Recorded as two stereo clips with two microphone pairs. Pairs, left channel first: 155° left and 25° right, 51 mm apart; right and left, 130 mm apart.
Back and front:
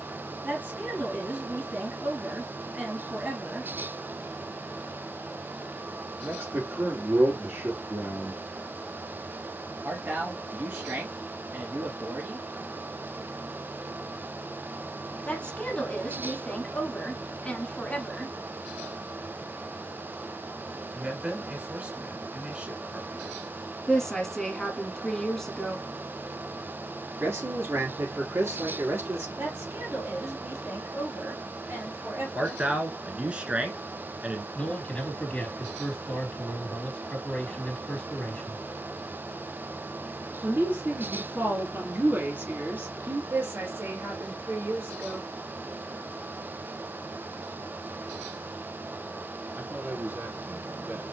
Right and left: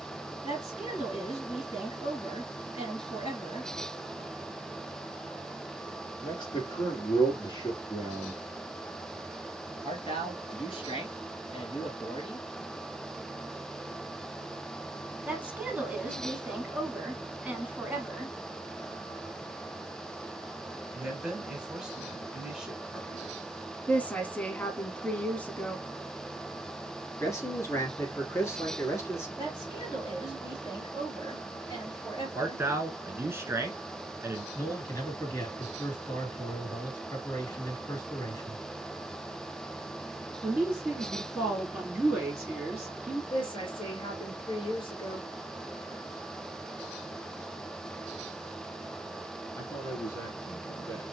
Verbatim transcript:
That scandal is, we think, over and forever. That's the current world to shift ground. Art thou new strength and a new authority? That scandal is, we think, over and forever. You have been a first man in a ship carpenter. This, I say, happened three years ago. Dressing was rampant, for Chris, like the rest of us. That scandal is, we think, over and forever. Art thou a new strength? And no one can ever forget his first bar tour with all its preparation and perspiration. When these things would fall upon Jouet's ears, this, I say, happened three years ago. I thought I was acting best.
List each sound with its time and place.
0.4 s a woman speaking: 70° right, 2.5 m
6.2 s a man speaking: 45° right, 2.5 m
9.8 s a man speaking: 60° right, 2.5 m
15.2 s a woman speaking: 145° left, 1.1 m
20.9 s a man speaking: 15° left, 1.4 m
23.9 s a woman speaking: 150° right, 1.0 m
27.2 s a man speaking: 25° right, 2 m
29.4 s a woman speaking: 40° right, 3 m
32.4 s a man speaking: 25° left, 1.8 m
34.5 s a man speaking: 150° right, 2.5 m
40.4 s a woman speaking: 5° left, 2.5 m
43.3 s a woman speaking: 50° right, 2.5 m
49.5 s a man speaking: 25° right, 1.8 m